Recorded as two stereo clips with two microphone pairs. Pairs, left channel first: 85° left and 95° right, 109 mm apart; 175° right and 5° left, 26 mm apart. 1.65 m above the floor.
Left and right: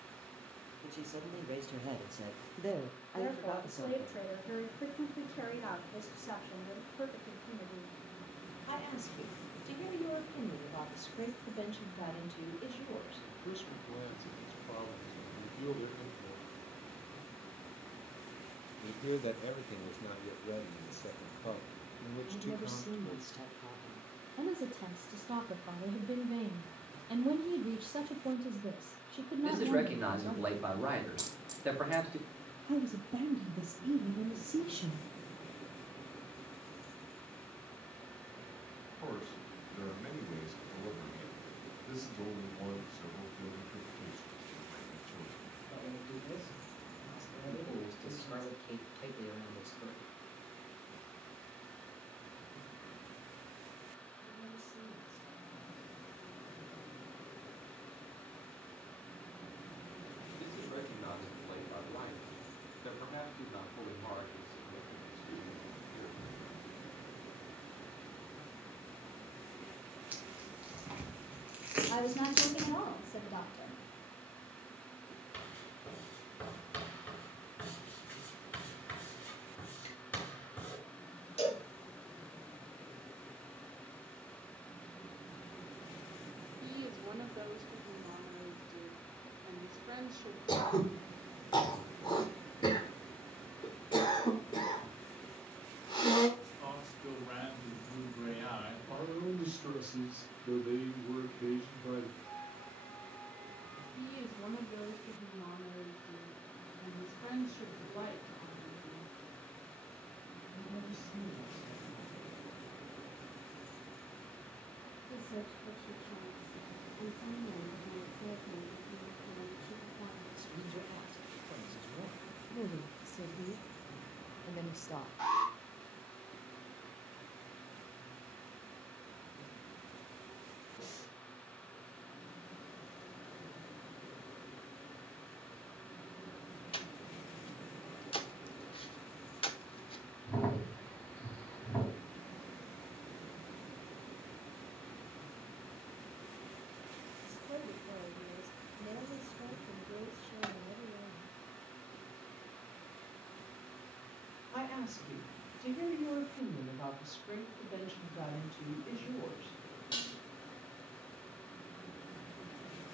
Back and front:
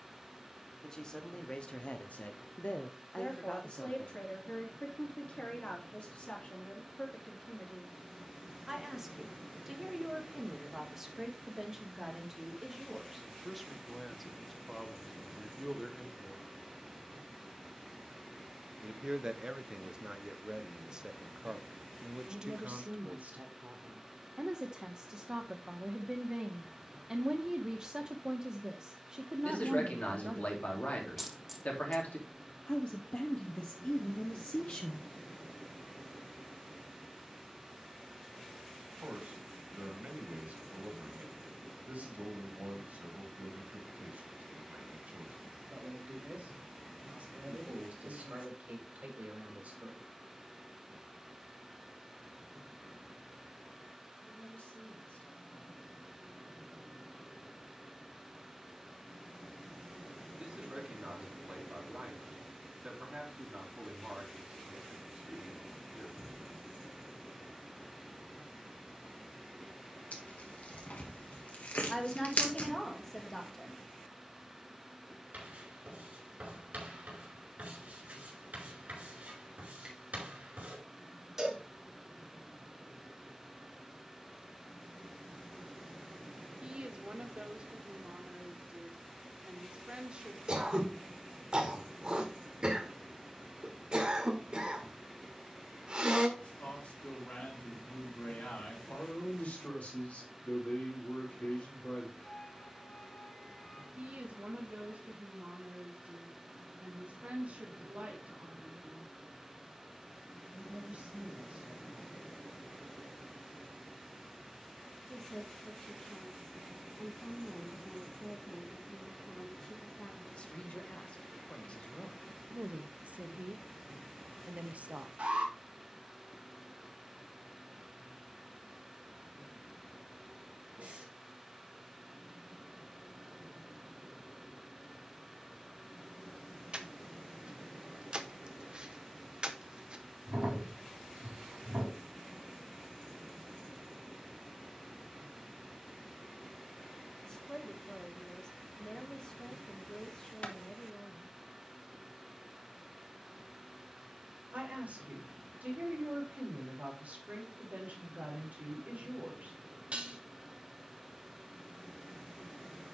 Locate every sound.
0.8 s a man speaking: 105° right, 1.5 m; by 4.2 s 130° left, 1.5 m
3.1 s a woman speaking: 150° left, 3 m
8.7 s a woman speaking: 85° left, 1.7 m
13.2 s a man speaking: 95° left, 1.1 m
18.8 s a man speaking: 70° left, 0.9 m
22.3 s a woman speaking: straight ahead, 2 m
24.4 s a woman speaking: 50° right, 0.8 m
29.4 s a man speaking: 170° right, 2.5 m
31.2 s a dropped coin: 80° right, 1.3 m
32.7 s a man speaking: 135° right, 0.9 m
39.0 s a man speaking: straight ahead, 2.5 m
45.7 s a man speaking: 30° left, 3.5 m
47.5 s a man speaking: 15° left, 3.5 m
54.2 s a woman speaking: 160° right, 3.5 m
60.4 s a man speaking: 60° left, 4 m
66.2 s a thud: 70° left, 4 m
70.1 s tearing paper: 170° right, 1.9 m
71.9 s a woman speaking: 120° left, 2 m
75.3 s writing: 15° left, 5 m
79.8 s a camera shutter: 75° left, 3 m
81.4 s a cowbell: 80° left, 3.5 m
86.6 s a woman speaking: 40° right, 1.3 m
90.5 s throat clearing: 55° left, 1.9 m
96.4 s a man speaking: 175° left, 4 m
98.9 s a man speaking: 170° right, 4 m
102.2 s a flute: 170° left, 4.5 m
104.0 s a woman speaking: 30° left, 2.5 m
110.5 s a woman speaking: 50° left, 3.5 m
115.1 s a woman speaking: 120° left, 1.4 m
120.3 s a man speaking: 130° right, 1.4 m
122.5 s a woman speaking: 25° left, 0.8 m
125.2 s an alarm: 35° left, 3.5 m
130.8 s breathing: 35° left, 4.5 m
136.7 s breathing: 60° left, 1.0 m
140.3 s a crack: 15° left, 4.5 m
147.2 s a woman speaking: 115° right, 1.1 m
150.4 s a clap: 170° right, 1.4 m
154.5 s a woman speaking: 20° left, 4.5 m
159.9 s dishes clattering: 50° left, 2.0 m